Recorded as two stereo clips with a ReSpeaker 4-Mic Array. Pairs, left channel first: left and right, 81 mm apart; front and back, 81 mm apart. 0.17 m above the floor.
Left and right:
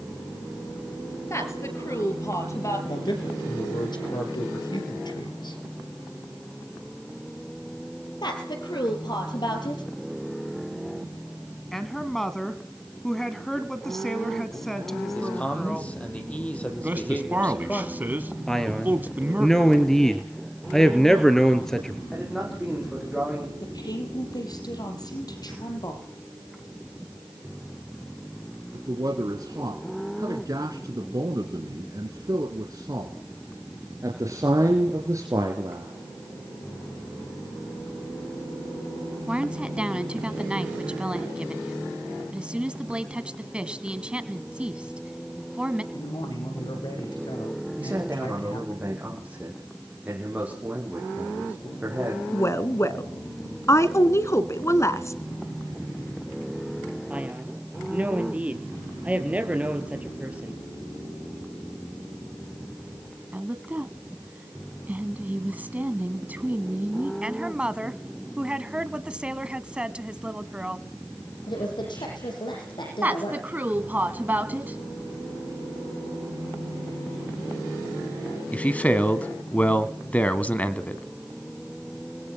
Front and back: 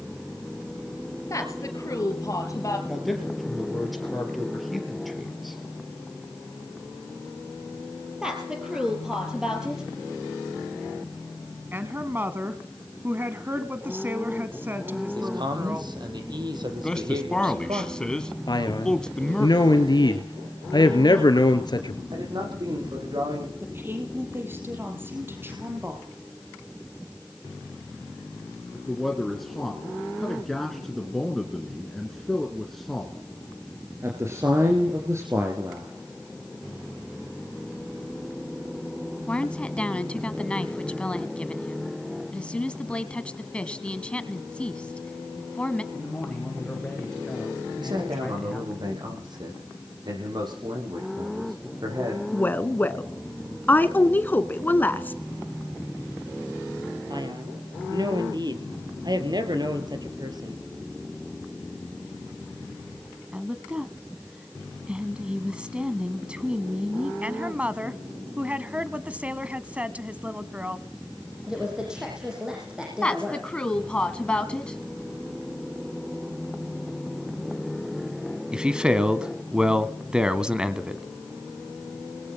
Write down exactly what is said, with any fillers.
That's the cruel part about... How different from the words carved over heathen tombs. That's the cruel part about it. And her mother, who had heard what the sailor had said to his little girl. Festus Barley, she says. I, uh, the folk's been murdered. No, indeed. I have never known such a... Had it not been for the drawing... The pavement they stood on seemed to tremble. The weather is hot. Cut a gash to the bone of the knee and fill it with salt. At the sign of the spyglass. Warren sat down and took out the knife which Bella had given him. But as soon as the blade touched the fish, the enchantment ceased. In four minutes... In the morning, when we were ready to go, we sat down on the apple bank opposite, in her most languid tone, her head... Well, well, I only hope it will last. Aye, aye. No, indeed. I have never known such a person. I looked up, and he was standing between me and you. And her mother, who had heard what the sailor had said to his little girl. It was the treacherous left that... That's the cruel part about it. If he failed, well, there was an end of it.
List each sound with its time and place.
1.3 s a woman speaking: 45° left, 4 m
2.9 s a man speaking: 90° left, 4.5 m
8.2 s a woman speaking: 100° left, 4 m
11.7 s a woman speaking: 170° left, 1.1 m
15.2 s a man speaking: 165° left, 4.5 m
16.8 s a man speaking: 65° right, 1.1 m
18.5 s a man speaking: 5° left, 3 m
22.1 s a man speaking: straight behind, 9.5 m
23.6 s a woman speaking: 120° left, 5 m
28.7 s a man speaking: 85° right, 2 m
34.0 s a man speaking: 130° right, 2.5 m
39.3 s a woman speaking: 45° right, 1.5 m
45.9 s a man speaking: 85° left, 9 m
47.8 s a man speaking: 160° right, 8 m
52.3 s a woman speaking: 60° left, 1.5 m
57.1 s a man speaking: 160° right, 4 m
63.3 s a woman speaking: 120° right, 1.1 m
67.2 s a woman speaking: 140° right, 1.1 m
71.5 s a woman speaking: 100° left, 7 m
73.0 s a woman speaking: 60° right, 1.6 m
78.5 s a man speaking: 120° left, 1.1 m